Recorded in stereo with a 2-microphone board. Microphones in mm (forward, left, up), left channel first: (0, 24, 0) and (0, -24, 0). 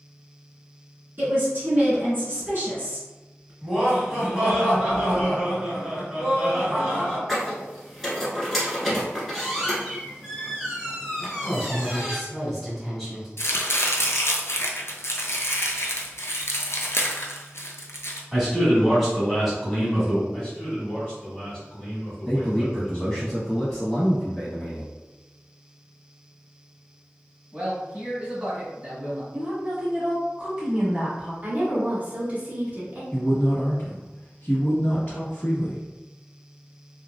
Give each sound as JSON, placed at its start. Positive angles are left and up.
{"t": 1.2, "sound": "a woman speaking", "side_deg": -40, "distance_m": 2.0}
{"t": 3.6, "sound": "laughter", "side_deg": 0, "distance_m": 1.4}
{"t": 7.3, "sound": "a squeak", "side_deg": 5, "distance_m": 1.1}
{"t": 11.2, "sound": "a woman speaking", "side_deg": 0, "distance_m": 1.5}
{"t": 13.4, "sound": "chopping", "side_deg": 70, "distance_m": 0.5}
{"t": 18.3, "sound": "a man speaking", "side_deg": -5, "distance_m": 1.3}
{"t": 20.3, "sound": "a man speaking", "side_deg": 20, "distance_m": 1.7}
{"t": 22.2, "sound": "a man speaking", "side_deg": 10, "distance_m": 1.0}
{"t": 27.5, "sound": "a man speaking", "side_deg": -25, "distance_m": 1.4}
{"t": 29.3, "sound": "a woman speaking", "side_deg": -20, "distance_m": 1.1}
{"t": 31.4, "sound": "a woman speaking", "side_deg": -35, "distance_m": 1.2}
{"t": 33.1, "sound": "a man speaking", "side_deg": 25, "distance_m": 1.2}